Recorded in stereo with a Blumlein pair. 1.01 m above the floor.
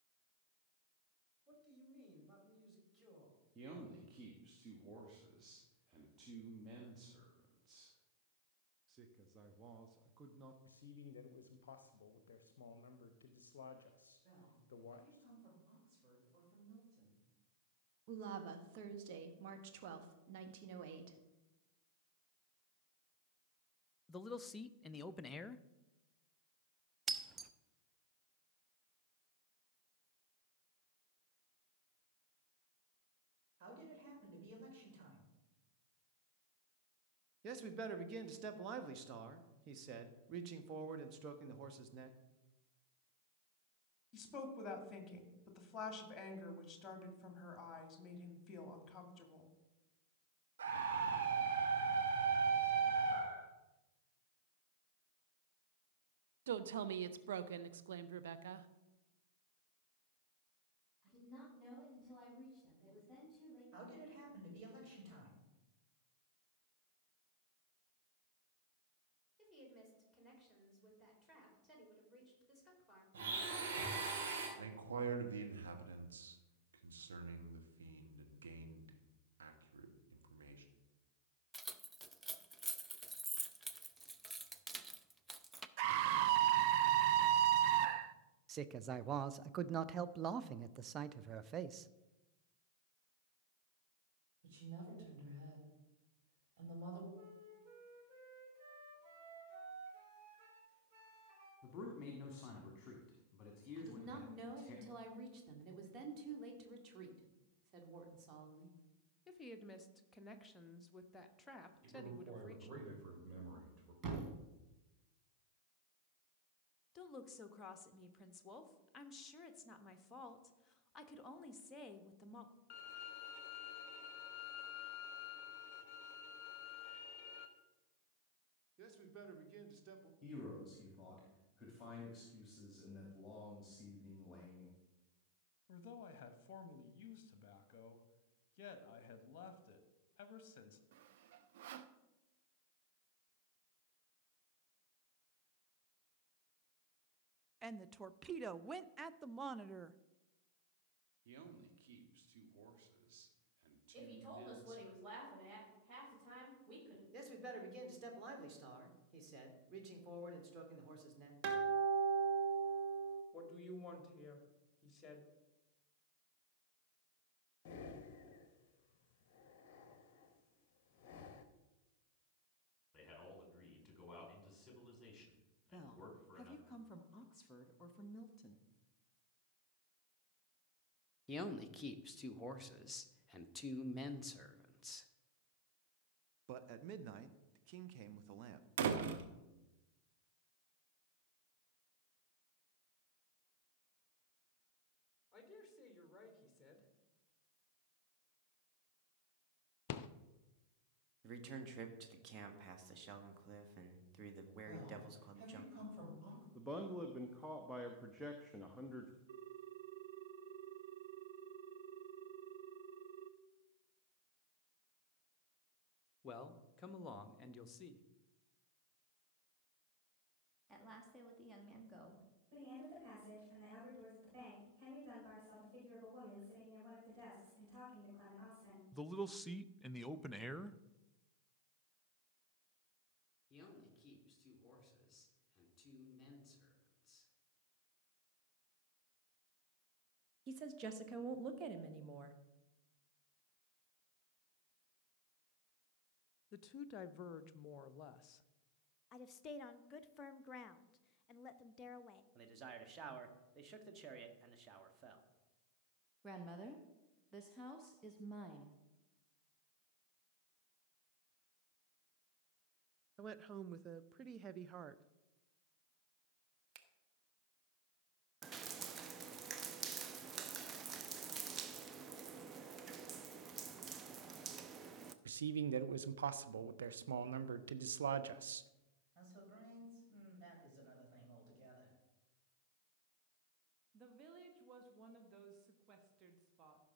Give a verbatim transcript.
He only keeps two horses and two men servants. Sick as I was, I could not. Perceiving that it was impossible with their small number to dislodge us. Now, the wife. Did you come from Oxford or from Milton? Ulava, Thursday, March twelfth, nineteen oh eight. The little seat in the open air? How did it happen to be election time? Yes, we'd better begin to step lively, Star, he said, reaching forward and stroking the horse's neck. He spoke without thinking, but the flash of anger which started from her eyes made him feel uncomfortable. Don't tell me it's broken, exclaimed Rebecca. I did not know it until I reached them, but it was then too late. How did it happen to be election time? If he had missed connections with that trap, Teddy would have reached the skunk farm. I inquired of the inhabitants concerning the fiend and gained accurate information. Sick as I was, I could not help laughing at the sight of her face. But she never turned her head, and the mother... The brute made no sign of retreat, but its ears went down. I did not know it until I reached them, and it was then too late to retreat, said Wharton solemnly. If he had missed connections with that trap, Teddy would have reached them. Great effort of memory to... Don't look so cross at me, Prince Wolf. I'm sure it's not my fault. I could only say with the mo- Yes, we'd better begin to step... Heroes, he thought, could find excuses in that long, seething lane. For though I had formerly used tobacco, yet I had left it ever since... And the torpedo went at the monitor. He only keeps two horses and two If he told us what he was laughing at, half the time we couldn't. Yes, we'd better begin to step lively, Star, he said, reaching forward and stroking the horse's neck. What do you want here? He said. They had all agreed to go out into civilization. Belle, have you come from Oxford or from Milton? He only keeps two horses and two men servants. But at midnight, the king came with a lamp. I dare say you're right, he said. The return trip to the camp past the Sheldon Cliff and through the Wary oh, Devil's Club jump. Come from the bundle had been caught by a projection a hundred. Well, come along and you'll see. At last they let the young man go. At the end of the passage and the outer doors of the bank, Henry Dunbar saw the figure of a woman sitting near one of the desks and talking to Clement Austin. The little seat in the open air? He only keeps two horses and two men servants. He says Jessica won't look at him anymore. The two diverge more or less. I'd have stayed on good firm ground and let them dare away. When they desired a shower, they shook the chariot and the shower fell. Grandmother, this house is mine. I went home with a pretty heavy heart. Perceiving that it was impossible with their small number to dislodge us. As for brains, mm, that is another thing altogether. The village was one of those sequestered spots.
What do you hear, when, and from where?
1.5 s a man speaking: 5° right, 4 m
3.5 s a man speaking: 25° right, 1.7 m
8.9 s a man speaking: 25° right, 1.1 m
10.7 s a man speaking: 60° left, 0.7 m
14.2 s a woman speaking: 25° right, 5.5 m
18.1 s a woman speaking: 50° right, 1.3 m
24.1 s a man speaking: 15° left, 0.6 m
27.1 s breaking glass: 20° right, 0.6 m
33.6 s a man speaking: 50° right, 5 m
37.4 s a man speaking: 35° right, 1.2 m
44.1 s a woman speaking: 25° left, 2.5 m
50.6 s a scream: 70° right, 1.0 m
56.5 s a woman speaking: 60° right, 0.6 m
61.0 s a woman speaking: 15° right, 6 m
63.7 s a man speaking: 30° right, 6 m
69.4 s a woman speaking: 5° right, 4.5 m
73.1 s a blender: 60° right, 4.5 m
74.6 s a man speaking: 70° right, 1.3 m
81.5 s keys jangling: 5° right, 0.5 m
85.8 s a scream: 45° right, 0.8 m
88.5 s a man speaking: 25° right, 0.5 m
94.4 s a woman speaking: 50° right, 5 m
97.2 s a flute: 40° right, 4 m
101.6 s a man speaking: 30° left, 1.8 m
103.8 s a woman speaking: 35° right, 2 m
109.3 s a woman speaking: 10° left, 1.2 m
111.8 s a man speaking: 35° right, 4 m
114.0 s a thud: 30° right, 2.5 m
117.0 s a woman speaking: 20° left, 1.2 m
122.7 s a violin: 45° left, 0.9 m
128.8 s a man speaking: 30° right, 2 m
130.2 s a man speaking: 20° left, 2.5 m
135.7 s a man speaking: 45° left, 1.1 m
140.9 s sawing: 55° right, 0.5 m
147.6 s a woman speaking: 15° right, 0.5 m
151.2 s a man speaking: 55° right, 1.6 m
153.9 s a woman speaking: 30° right, 4.5 m
157.1 s a man speaking: 30° right, 2.5 m
161.4 s a guitar: 45° right, 1.6 m
163.3 s a woman speaking: 15° left, 2.5 m
167.7 s breathing: 50° left, 0.8 m
172.9 s a man speaking: 15° left, 4.5 m
175.7 s a woman speaking: 15° left, 1.0 m
181.3 s a man speaking: 10° left, 0.9 m
186.5 s a man speaking: 45° right, 0.8 m
188.8 s a door slam: 55° right, 1.0 m
195.3 s a man speaking: 5° left, 3 m
199.9 s a rattle: 45° left, 0.5 m
201.2 s a man speaking: 35° right, 1.5 m
204.7 s a woman speaking: 35° right, 6 m
206.6 s a man speaking: straight ahead, 1.0 m
209.3 s a ringtone: 60° right, 0.6 m
216.2 s a man speaking: 25° left, 1.0 m
220.7 s a woman speaking: 10° right, 1.9 m
222.5 s a woman speaking: 40° right, 5 m
228.9 s a man speaking: straight ahead, 0.6 m
233.5 s a man speaking: 20° left, 3.5 m
240.5 s a woman speaking: 30° right, 1.2 m
246.5 s a woman speaking: 40° left, 0.6 m
249.1 s a woman speaking: 30° left, 0.8 m
252.3 s a man speaking: 30° right, 1.4 m
256.2 s a woman speaking: 10° right, 0.9 m
263.2 s a woman speaking: 25° right, 0.5 m
266.8 s a finger snap: 40° right, 0.9 m
268.4 s dripping: 20° right, 0.7 m
275.2 s a man speaking: 65° right, 0.5 m
279.1 s a man speaking: 40° right, 6 m
283.9 s a woman speaking: 30° right, 1.4 m